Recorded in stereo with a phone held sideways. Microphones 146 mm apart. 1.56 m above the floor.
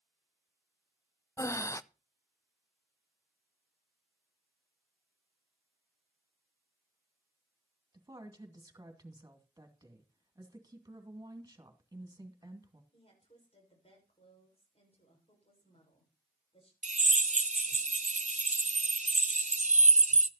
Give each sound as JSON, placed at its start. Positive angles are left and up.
{"t": 1.4, "sound": "breathing", "side_deg": 20, "distance_m": 0.5}
{"t": 7.9, "sound": "a woman speaking", "side_deg": -25, "distance_m": 2.5}
{"t": 12.9, "sound": "a woman speaking", "side_deg": 45, "distance_m": 6.0}
{"t": 16.8, "sound": "a drill", "side_deg": -55, "distance_m": 0.6}